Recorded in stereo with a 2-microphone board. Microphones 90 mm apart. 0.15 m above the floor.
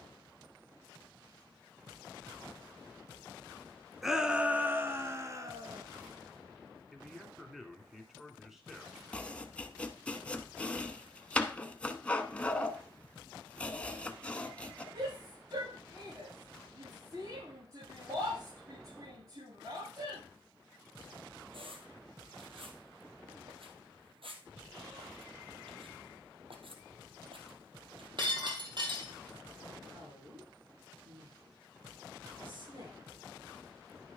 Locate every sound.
4.0 s a shout: centre (ahead or behind), 1.2 m; by 5.8 s 40° right (ahead or behind), 1.8 m
6.9 s a man speaking: centre (ahead or behind), 1.8 m
9.1 s chopping: 15° left (ahead or behind), 0.8 m
14.9 s a shout: 50° right (ahead or behind), 7 m
21.5 s a squeak: 75° right (ahead or behind), 1.7 m
28.2 s breaking glass: 55° right (ahead or behind), 2.5 m
29.9 s a woman speaking: 60° right (ahead or behind), 8 m